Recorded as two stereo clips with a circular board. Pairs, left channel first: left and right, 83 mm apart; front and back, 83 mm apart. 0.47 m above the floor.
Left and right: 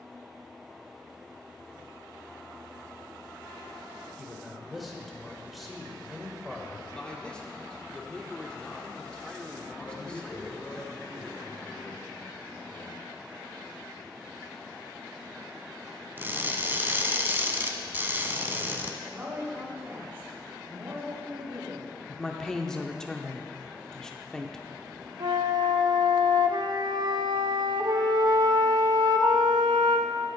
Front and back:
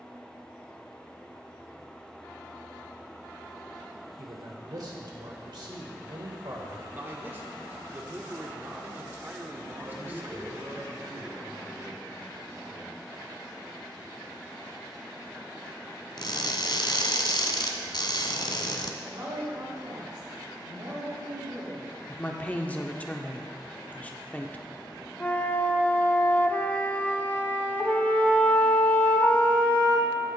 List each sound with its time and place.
4.2 s a man speaking: straight behind, 1.6 m
6.9 s a man speaking: 150° left, 1.1 m
9.8 s a man speaking: 125° left, 2.5 m
16.2 s crushing: 25° right, 0.8 m
19.0 s a woman speaking: 145° right, 3.5 m
22.1 s a woman speaking: 25° left, 0.7 m
25.2 s a flute: 70° right, 0.7 m